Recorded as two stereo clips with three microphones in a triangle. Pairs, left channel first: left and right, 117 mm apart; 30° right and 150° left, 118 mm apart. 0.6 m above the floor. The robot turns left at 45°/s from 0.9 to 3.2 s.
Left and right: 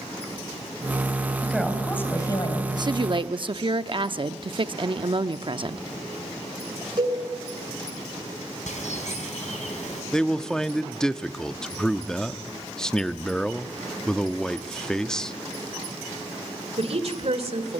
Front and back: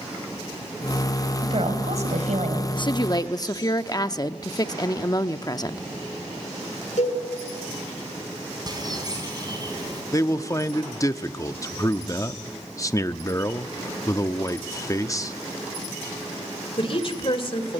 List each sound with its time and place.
1.4 s a woman speaking: 170° right, 3.5 m; by 2.6 s 135° left, 3.5 m
2.7 s a woman speaking: 50° right, 0.8 m; by 5.8 s 75° right, 0.8 m
7.0 s a cowbell: 40° right, 8.5 m
8.7 s a bird: 95° left, 4.5 m
10.1 s a man speaking: 10° left, 0.6 m
16.8 s a woman speaking: 65° right, 2.5 m